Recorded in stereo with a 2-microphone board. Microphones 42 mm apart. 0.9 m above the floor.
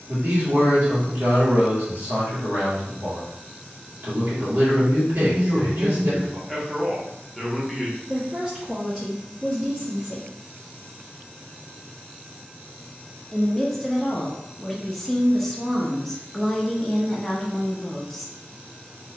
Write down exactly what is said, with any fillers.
With these words, Uncle John arose and sauntered around to the barn, to look at the litter of new pigs In your that had opinion, just stepped. After all, there will be a... Their first quality was decency. In the midst of it all were to be seen the swans gliding in and out among the boats.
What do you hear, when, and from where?
0.1 s a man speaking: 65° right (ahead or behind), 1.7 m
5.1 s a man speaking: 45° right (ahead or behind), 1.3 m
6.5 s a man speaking: 5° right (ahead or behind), 0.8 m
8.1 s a woman speaking: 20° right (ahead or behind), 1.3 m
13.3 s a woman speaking: 5° left (ahead or behind), 0.8 m